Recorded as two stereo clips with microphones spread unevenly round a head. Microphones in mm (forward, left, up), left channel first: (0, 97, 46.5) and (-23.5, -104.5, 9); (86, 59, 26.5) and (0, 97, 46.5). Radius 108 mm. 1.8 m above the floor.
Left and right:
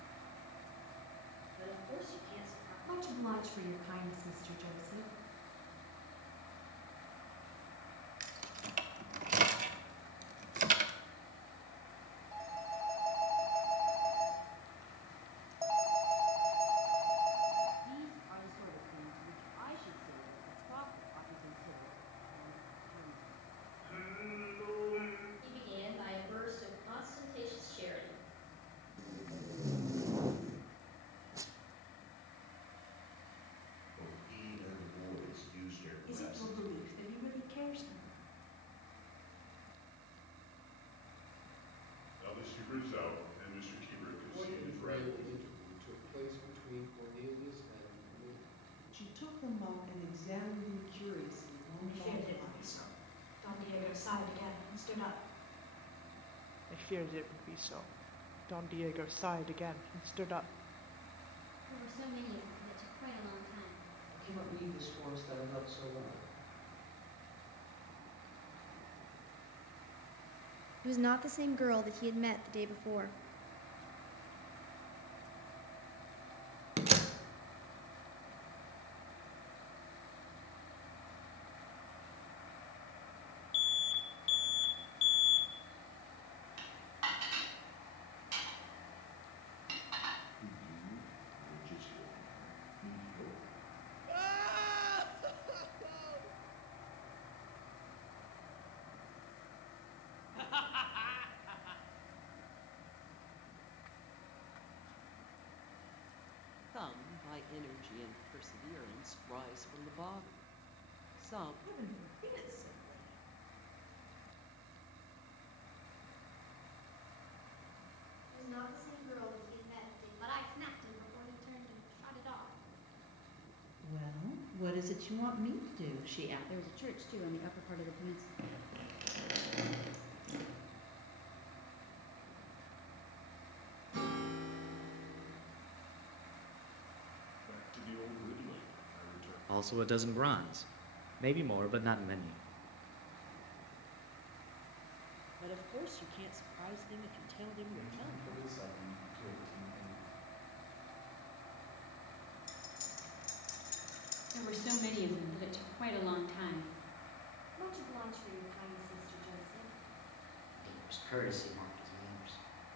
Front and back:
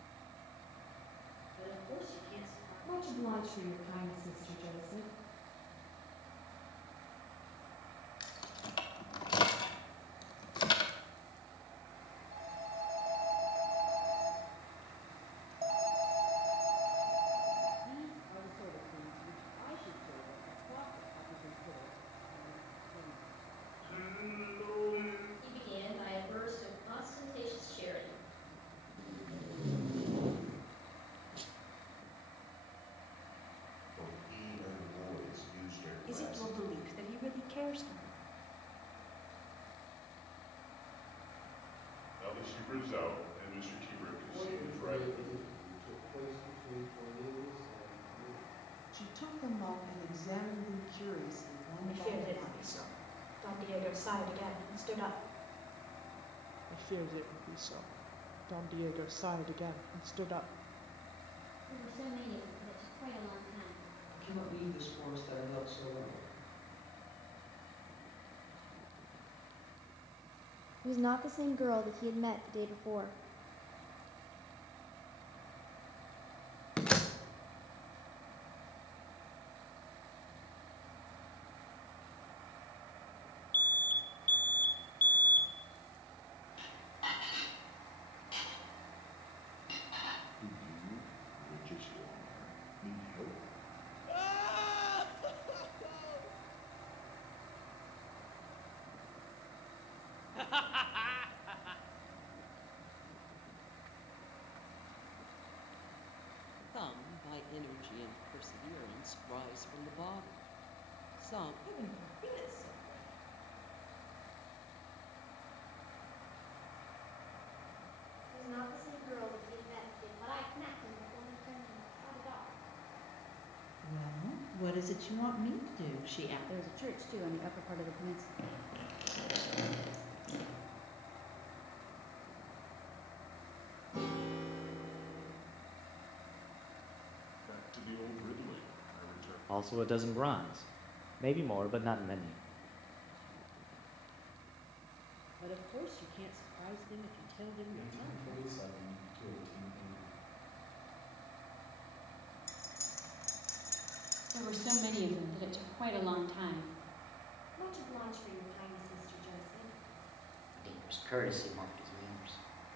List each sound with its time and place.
1.6 s a woman speaking: 50° right, 7.5 m; by 2.8 s 45° right, 7.5 m
2.9 s a woman speaking: 80° right, 2.5 m
8.2 s keys jangling: 55° right, 0.8 m
12.3 s a phone ringing: 175° right, 2.5 m
17.9 s a man speaking: 85° right, 1.1 m
23.8 s singing: 5° left, 4.5 m
25.4 s a woman speaking: 35° right, 7 m
29.0 s tape being pulled: 175° right, 0.7 m
34.0 s a man speaking: 35° left, 10 m
36.1 s a woman speaking: 75° left, 4 m
42.2 s a man speaking: 55° left, 8 m
44.3 s a man speaking: 145° right, 5 m
48.9 s a woman speaking: 25° left, 3 m
51.9 s a woman speaking: 80° left, 8.5 m
56.7 s a woman speaking: 175° left, 0.7 m
61.7 s a woman speaking: 125° right, 3.5 m
64.1 s a woman speaking: 25° right, 6.5 m
70.8 s a woman speaking: 145° right, 0.6 m
76.8 s a door slam: 125° right, 0.7 m
83.5 s an alarm: 45° left, 0.9 m
86.6 s dishes clattering: 90° right, 4 m
90.4 s a man speaking: 55° left, 2 m
94.1 s crying: 45° right, 0.7 m
100.3 s laughter: 70° left, 2.5 m
106.7 s a woman speaking: 5° right, 1.1 m
111.7 s a woman speaking: 50° right, 2.5 m
118.3 s a woman speaking: 85° left, 6 m
120.2 s a woman speaking: 125° right, 3.5 m
123.8 s a woman speaking: 40° right, 2 m
126.5 s a woman speaking: 105° left, 1.1 m
128.4 s dripping: 40° right, 2 m
133.9 s a guitar: 130° right, 3.5 m
137.5 s a man speaking: 15° left, 3 m
139.5 s a man speaking: 130° right, 0.6 m
145.4 s a woman speaking: 160° right, 1.5 m
147.8 s a man speaking: 5° right, 7.5 m
152.5 s cutlery clinking: 40° left, 1.8 m
154.3 s a woman speaking: 120° left, 3.5 m
157.6 s a woman speaking: 30° right, 4.5 m
160.6 s a man speaking: 80° left, 5 m